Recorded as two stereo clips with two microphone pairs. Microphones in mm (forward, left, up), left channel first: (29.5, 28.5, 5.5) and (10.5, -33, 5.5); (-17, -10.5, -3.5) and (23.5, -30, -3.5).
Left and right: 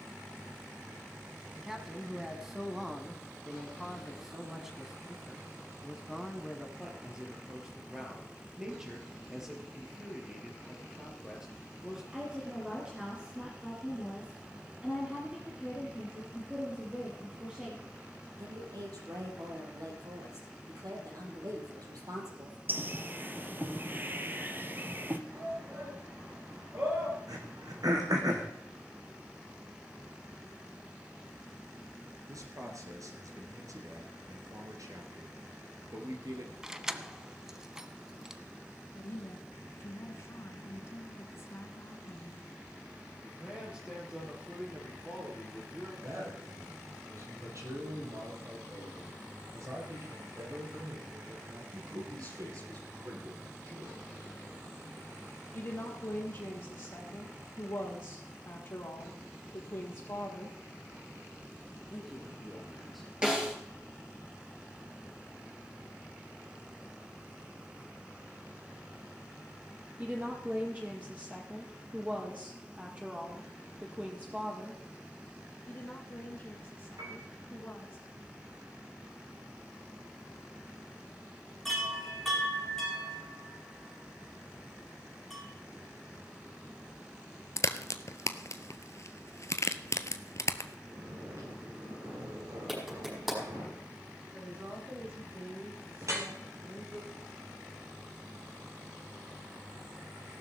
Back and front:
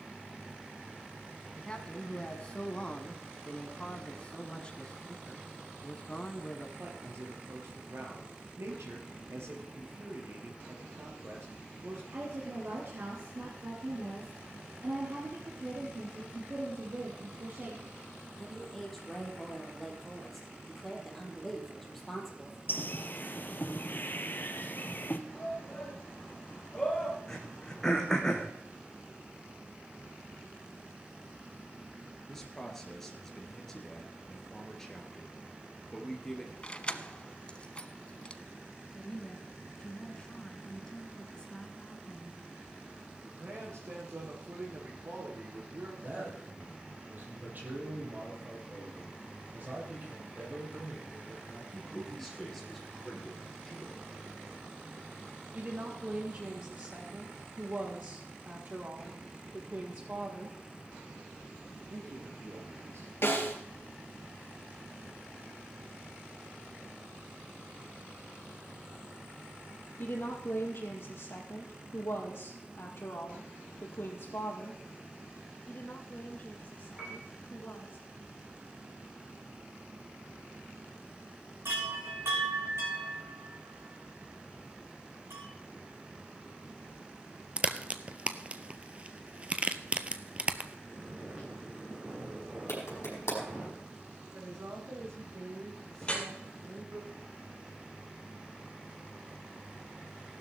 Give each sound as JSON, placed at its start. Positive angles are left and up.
{"t": 1.6, "sound": "a man speaking", "azimuth_deg": 175, "distance_m": 1.0}
{"t": 6.8, "sound": "a man speaking", "azimuth_deg": -30, "distance_m": 4.5}
{"t": 12.1, "sound": "a woman speaking", "azimuth_deg": -35, "distance_m": 2.5}
{"t": 18.4, "sound": "a woman speaking", "azimuth_deg": -120, "distance_m": 4.5}
{"t": 22.7, "sound": "a bird", "azimuth_deg": -165, "distance_m": 1.2}
{"t": 25.3, "sound": "a shout", "azimuth_deg": -145, "distance_m": 3.5}
{"t": 27.3, "sound": "throat clearing", "azimuth_deg": -130, "distance_m": 3.0}
{"t": 32.3, "sound": "a man speaking", "azimuth_deg": -125, "distance_m": 2.5}
{"t": 36.6, "sound": "keys jangling", "azimuth_deg": 180, "distance_m": 0.8}
{"t": 39.0, "sound": "a woman speaking", "azimuth_deg": 90, "distance_m": 1.9}
{"t": 43.2, "sound": "a man speaking", "azimuth_deg": -35, "distance_m": 7.5}
{"t": 46.0, "sound": "a man speaking", "azimuth_deg": -70, "distance_m": 6.5}
{"t": 51.7, "sound": "a man speaking", "azimuth_deg": -120, "distance_m": 7.0}
{"t": 55.5, "sound": "a woman speaking", "azimuth_deg": 15, "distance_m": 5.0}
{"t": 61.9, "sound": "a man speaking", "azimuth_deg": -20, "distance_m": 6.5}
{"t": 63.2, "sound": "a snare drum", "azimuth_deg": 175, "distance_m": 3.5}
{"t": 70.0, "sound": "a woman speaking", "azimuth_deg": -175, "distance_m": 5.5}
{"t": 75.7, "sound": "a woman speaking", "azimuth_deg": 125, "distance_m": 2.0}
{"t": 77.0, "sound": "a piano", "azimuth_deg": -110, "distance_m": 6.5}
{"t": 81.7, "sound": "a chime", "azimuth_deg": -15, "distance_m": 6.5}
{"t": 87.6, "sound": "a crack", "azimuth_deg": 30, "distance_m": 0.8}
{"t": 90.8, "sound": "snoring", "azimuth_deg": -85, "distance_m": 7.0}
{"t": 92.7, "sound": "a clap", "azimuth_deg": 165, "distance_m": 5.0}
{"t": 94.3, "sound": "a woman speaking", "azimuth_deg": -45, "distance_m": 8.0}
{"t": 96.0, "sound": "dripping", "azimuth_deg": -140, "distance_m": 3.5}